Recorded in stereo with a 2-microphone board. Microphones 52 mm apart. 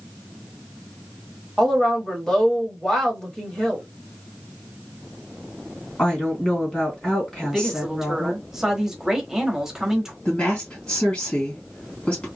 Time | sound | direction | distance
1.6 | a woman speaking | 10° left (ahead or behind) | 1.2 m
6.0 | a woman speaking | 15° left (ahead or behind) | 1.6 m
7.4 | a woman speaking | 10° right (ahead or behind) | 0.9 m
10.2 | a woman speaking | 20° left (ahead or behind) | 1.7 m